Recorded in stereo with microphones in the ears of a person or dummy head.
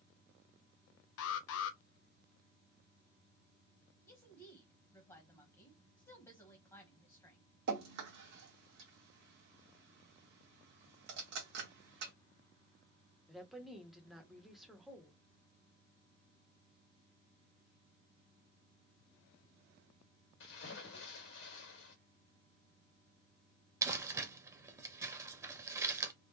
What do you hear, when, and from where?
1.2 s an alarm: 70° left (ahead or behind), 0.6 m
4.0 s a woman speaking: 15° left (ahead or behind), 1.0 m
7.7 s dripping: 60° right (ahead or behind), 1.2 m
13.3 s a woman speaking: centre (ahead or behind), 0.8 m
20.4 s a splash: 65° left (ahead or behind), 1.7 m
23.8 s crumpling: 15° right (ahead or behind), 0.7 m